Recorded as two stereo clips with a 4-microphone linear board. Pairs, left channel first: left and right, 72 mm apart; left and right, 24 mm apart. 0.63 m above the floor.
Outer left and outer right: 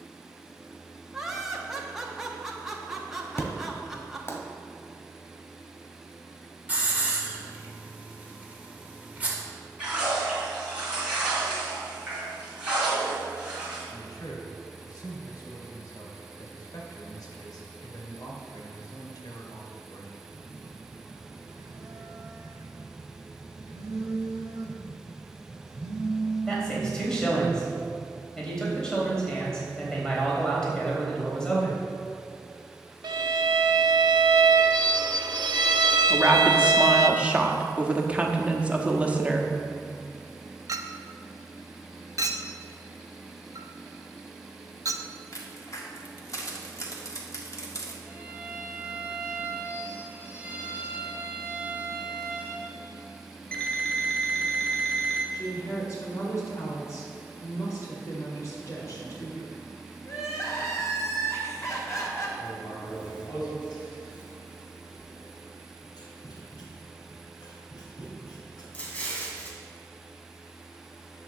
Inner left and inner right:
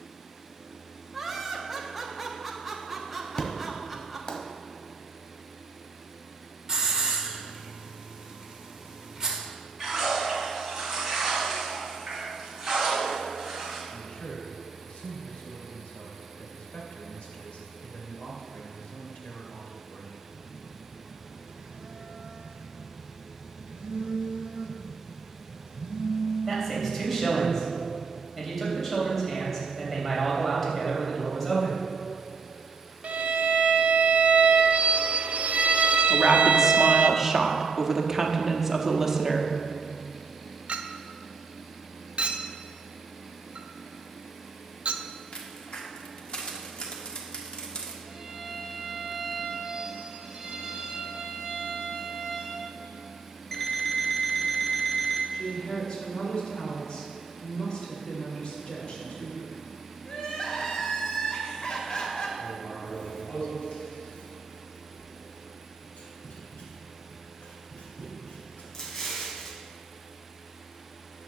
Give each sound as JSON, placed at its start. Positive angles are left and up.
{"t": 1.1, "sound": "laughter", "side_deg": -5, "distance_m": 1.0}
{"t": 3.4, "sound": "an explosion", "side_deg": 40, "distance_m": 1.2}
{"t": 6.7, "sound": "a hiss", "side_deg": -20, "distance_m": 1.7}
{"t": 9.8, "sound": "a splash", "side_deg": -15, "distance_m": 3.5}
{"t": 13.9, "sound": "a man speaking", "side_deg": 65, "distance_m": 2.5}
{"t": 20.3, "sound": "a phone buzzing", "side_deg": -60, "distance_m": 1.6}
{"t": 26.5, "sound": "a man speaking", "side_deg": 10, "distance_m": 3.5}
{"t": 33.0, "sound": "a violin", "side_deg": -80, "distance_m": 0.6}
{"t": 36.1, "sound": "a woman speaking", "side_deg": -20, "distance_m": 1.0}
{"t": 40.7, "sound": "a clink", "side_deg": -50, "distance_m": 0.6}
{"t": 45.3, "sound": "a crack", "side_deg": 50, "distance_m": 1.7}
{"t": 48.0, "sound": "a violin", "side_deg": -20, "distance_m": 1.7}
{"t": 53.5, "sound": "an alarm clock", "side_deg": 15, "distance_m": 1.6}
{"t": 55.3, "sound": "a woman speaking", "side_deg": 45, "distance_m": 2.0}
{"t": 60.0, "sound": "crying", "side_deg": 40, "distance_m": 2.5}
{"t": 62.4, "sound": "writing", "side_deg": 75, "distance_m": 3.0}
{"t": 68.7, "sound": "an explosion", "side_deg": 20, "distance_m": 2.5}